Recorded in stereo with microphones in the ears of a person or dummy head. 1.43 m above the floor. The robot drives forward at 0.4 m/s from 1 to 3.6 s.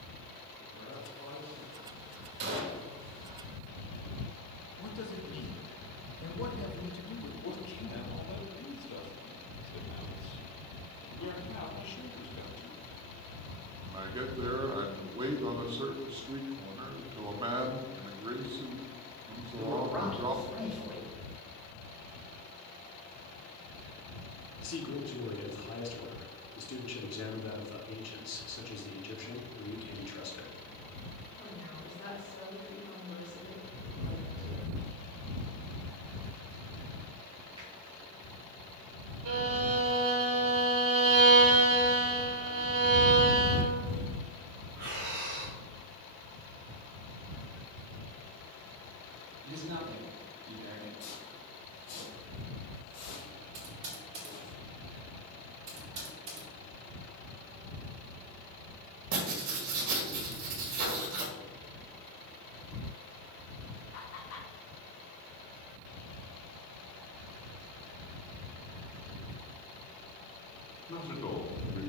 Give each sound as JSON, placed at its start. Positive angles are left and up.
{"t": 0.6, "sound": "a man speaking", "side_deg": 45, "distance_m": 2.5}
{"t": 2.4, "sound": "a gunshot", "side_deg": -55, "distance_m": 1.3}
{"t": 4.8, "sound": "a man speaking", "side_deg": 75, "distance_m": 1.5}
{"t": 7.4, "sound": "a man speaking", "side_deg": 80, "distance_m": 2.0}
{"t": 13.8, "sound": "a man speaking", "side_deg": -30, "distance_m": 0.8}
{"t": 19.6, "sound": "a man speaking", "side_deg": -5, "distance_m": 3.0}
{"t": 24.6, "sound": "a man speaking", "side_deg": 85, "distance_m": 3.0}
{"t": 31.4, "sound": "a woman speaking", "side_deg": 35, "distance_m": 3.0}
{"t": 37.6, "sound": "a finger snap", "side_deg": -30, "distance_m": 2.5}
{"t": 39.2, "sound": "a violin", "side_deg": -80, "distance_m": 2.5}
{"t": 44.8, "sound": "breathing", "side_deg": -70, "distance_m": 2.5}
{"t": 49.4, "sound": "a man speaking", "side_deg": -80, "distance_m": 2.5}
{"t": 51.0, "sound": "footsteps", "side_deg": 45, "distance_m": 2.0}
{"t": 53.5, "sound": "typing on a keyboard", "side_deg": -40, "distance_m": 3.0}
{"t": 59.1, "sound": "writing", "side_deg": -75, "distance_m": 2.0}
{"t": 63.9, "sound": "laughter", "side_deg": 80, "distance_m": 1.5}
{"t": 70.9, "sound": "a man speaking", "side_deg": 25, "distance_m": 1.3}